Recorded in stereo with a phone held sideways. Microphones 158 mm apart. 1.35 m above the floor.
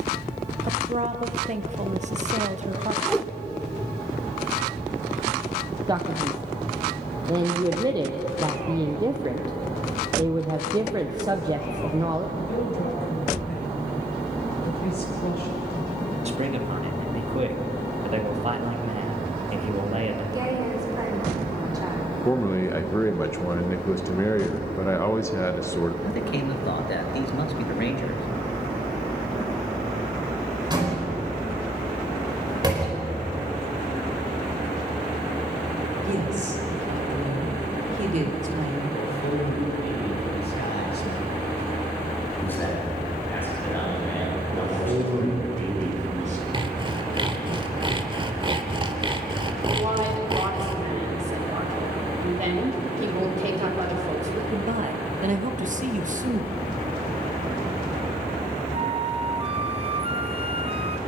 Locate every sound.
0.7 s a woman speaking: 45° right (ahead or behind), 1.2 m
3.0 s a whoosh: centre (ahead or behind), 1.1 m
5.9 s a man speaking: 25° right (ahead or behind), 1.0 m
12.4 s a woman speaking: 85° left, 6 m
16.2 s a man speaking: 40° right (ahead or behind), 2 m
20.3 s a woman speaking: 20° right (ahead or behind), 3.5 m
22.2 s a man speaking: 15° left (ahead or behind), 1.0 m
26.0 s a man speaking: 85° left, 2 m
30.7 s a door slam: 25° right (ahead or behind), 4.5 m
36.0 s a woman speaking: 45° right (ahead or behind), 3 m
38.9 s a man speaking: 75° left (ahead or behind), 7.5 m
42.4 s a man speaking: 15° left (ahead or behind), 8.5 m
44.5 s a man speaking: 45° right (ahead or behind), 5.5 m
46.5 s sawing: 30° right (ahead or behind), 1.4 m
49.8 s a woman speaking: 45° right (ahead or behind), 5.5 m
54.5 s a man speaking: 50° right (ahead or behind), 1.6 m
58.7 s a flute: 35° right (ahead or behind), 0.9 m